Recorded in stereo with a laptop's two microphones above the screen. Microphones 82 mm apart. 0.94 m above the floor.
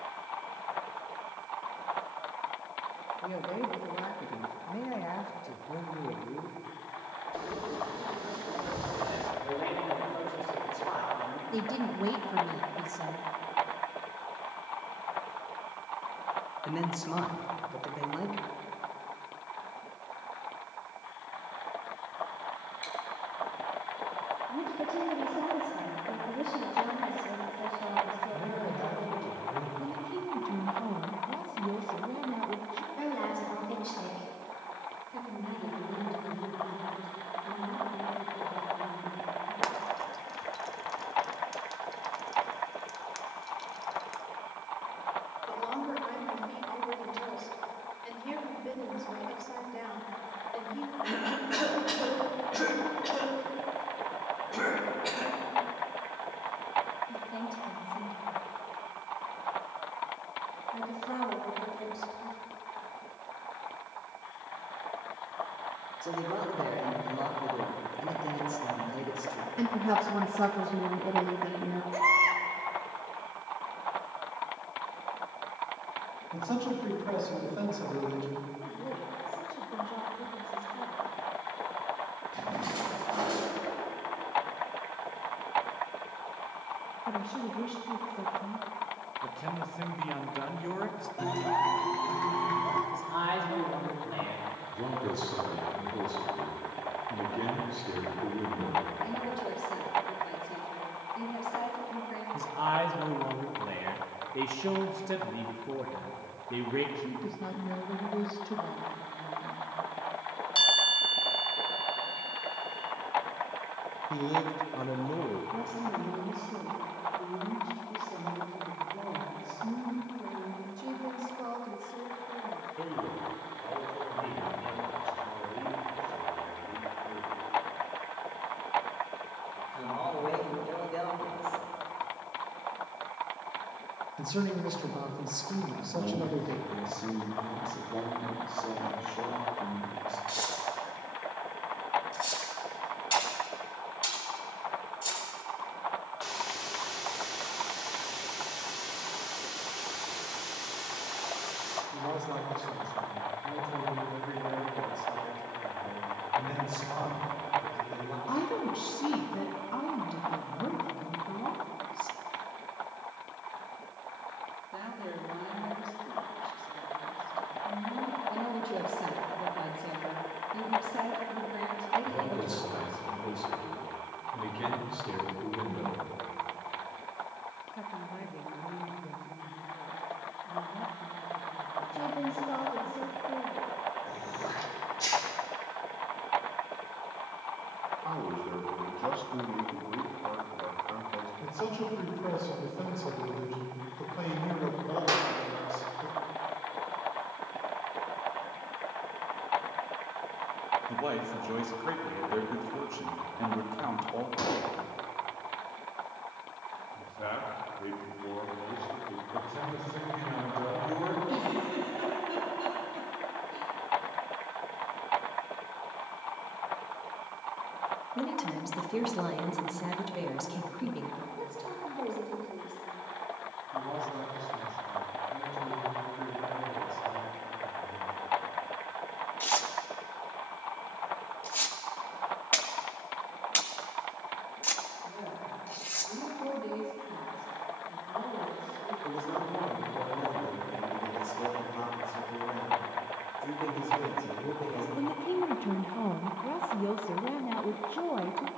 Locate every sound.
3.2 s a woman speaking: 65° left (ahead or behind), 0.9 m
4.7 s a man speaking: 35° left (ahead or behind), 0.9 m
7.3 s frying: 75° right (ahead or behind), 1.1 m
9.4 s a man speaking: 35° left (ahead or behind), 5 m
11.5 s a woman speaking: 45° right (ahead or behind), 0.9 m
16.6 s a man speaking: 5° right (ahead or behind), 0.9 m
22.8 s chewing: 20° left (ahead or behind), 2 m
24.5 s a woman speaking: 65° right (ahead or behind), 1.5 m
28.3 s a man speaking: 75° left (ahead or behind), 2.5 m
29.8 s a woman speaking: 55° right (ahead or behind), 1.0 m
33.0 s a woman speaking: 20° left (ahead or behind), 4.5 m
35.1 s a woman speaking: 70° right (ahead or behind), 4 m
39.6 s frying: 5° left (ahead or behind), 0.7 m
45.5 s a woman speaking: 5° left (ahead or behind), 3 m
51.0 s a cough: centre (ahead or behind), 4 m
57.1 s a woman speaking: 65° left (ahead or behind), 1.5 m
60.7 s a woman speaking: 50° left (ahead or behind), 2.5 m
66.0 s a man speaking: 60° right (ahead or behind), 1.9 m
69.6 s a woman speaking: 35° right (ahead or behind), 0.6 m
71.9 s a baby crying: 35° right (ahead or behind), 1.3 m
76.3 s a man speaking: 65° right (ahead or behind), 2.5 m
78.6 s a woman speaking: 65° left (ahead or behind), 3.5 m
82.3 s a splash: 75° right (ahead or behind), 2.5 m
87.1 s a woman speaking: 15° left (ahead or behind), 1.0 m
89.2 s a man speaking: 5° left (ahead or behind), 0.7 m
91.2 s a clap: 30° left (ahead or behind), 1.4 m
92.9 s a man speaking: 40° right (ahead or behind), 3 m
94.7 s a man speaking: 55° right (ahead or behind), 1.8 m
99.0 s a woman speaking: 65° left (ahead or behind), 2 m
102.3 s a man speaking: 40° right (ahead or behind), 1.0 m
107.0 s a woman speaking: 50° left (ahead or behind), 1.2 m
110.5 s a bell: 80° left, 0.6 m
114.1 s a man speaking: 50° left (ahead or behind), 0.6 m
115.5 s a woman speaking: 50° right (ahead or behind), 2.0 m
120.8 s a woman speaking: 55° right (ahead or behind), 1.5 m
122.8 s a man speaking: 15° right (ahead or behind), 3 m
129.6 s a man speaking: 10° left (ahead or behind), 4 m
134.2 s a man speaking: 60° right (ahead or behind), 1.1 m
135.7 s a man speaking: 10° right (ahead or behind), 1.2 m
140.3 s tearing paper: 90° left, 3.5 m
146.2 s a hiss: centre (ahead or behind), 2.5 m
151.9 s a man speaking: 55° right (ahead or behind), 1.6 m
156.4 s a man speaking: 10° right (ahead or behind), 4.5 m
158.3 s a woman speaking: 65° left (ahead or behind), 1.3 m
164.7 s a woman speaking: 70° right (ahead or behind), 1.7 m
168.3 s a woman speaking: 80° right, 1.3 m
172.1 s a man speaking: 10° right (ahead or behind), 3.5 m
177.7 s a woman speaking: 25° left (ahead or behind), 1.3 m
181.9 s a woman speaking: 40° left (ahead or behind), 1.2 m
184.1 s throat clearing: 50° left (ahead or behind), 1.6 m
188.1 s a man speaking: 75° right (ahead or behind), 1.0 m
191.4 s a man speaking: 40° left (ahead or behind), 3 m
195.1 s a clap: 50° right (ahead or behind), 1.6 m
200.9 s a man speaking: 45° right (ahead or behind), 1.4 m
204.4 s a gunshot: 60° left (ahead or behind), 0.7 m
206.9 s a man speaking: 70° left (ahead or behind), 1.2 m
209.3 s a man speaking: 45° right (ahead or behind), 4 m
211.3 s a giggle: 80° right, 4 m
218.2 s a woman speaking: centre (ahead or behind), 1.0 m
221.4 s a woman speaking: 65° right (ahead or behind), 3.5 m
223.7 s a man speaking: 55° right (ahead or behind), 2.5 m
229.4 s tearing paper: 25° left (ahead or behind), 0.5 m
235.0 s a woman speaking: 80° right, 4.5 m
239.0 s a man speaking: 35° left (ahead or behind), 4.5 m
244.9 s a woman speaking: 25° left (ahead or behind), 0.6 m